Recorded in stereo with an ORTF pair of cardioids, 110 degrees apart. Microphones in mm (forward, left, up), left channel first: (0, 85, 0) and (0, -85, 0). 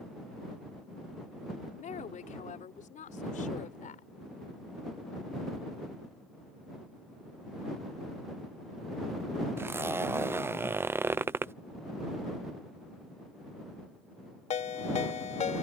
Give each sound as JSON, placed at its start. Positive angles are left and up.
{"t": 1.7, "sound": "a woman speaking", "azimuth_deg": 45}
{"t": 9.6, "sound": "a zipper", "azimuth_deg": -15}
{"t": 14.5, "sound": "a ringtone", "azimuth_deg": 40}